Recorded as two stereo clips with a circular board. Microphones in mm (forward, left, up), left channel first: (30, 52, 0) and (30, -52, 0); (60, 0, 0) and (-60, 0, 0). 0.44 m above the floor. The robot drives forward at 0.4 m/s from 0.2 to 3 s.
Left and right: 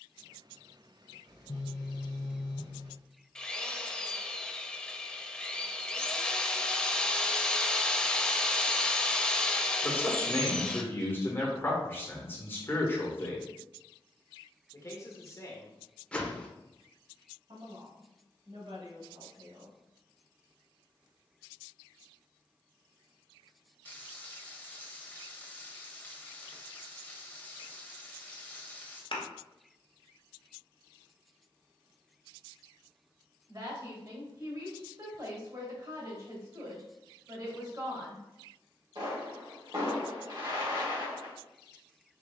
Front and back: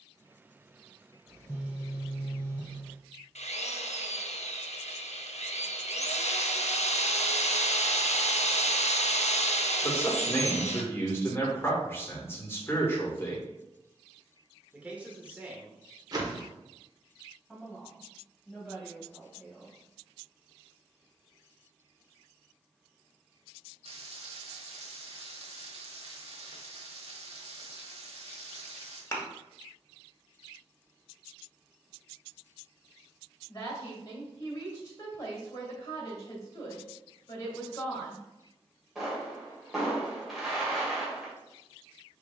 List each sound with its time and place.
1.3 s a phone buzzing: 50° left, 2 m; by 2.9 s 75° left, 1.9 m
3.4 s a drill: 5° left, 0.5 m
9.8 s a man speaking: 45° left, 1.5 m
14.7 s a man speaking: 110° left, 1.2 m
16.1 s a whoosh: 160° left, 0.9 m
17.5 s a woman speaking: 95° right, 2.5 m
23.9 s frying: 160° left, 1.2 m
29.1 s a thud: 65° left, 1.3 m
33.5 s a woman speaking: 50° right, 2.5 m
39.0 s a pop: 90° right, 2 m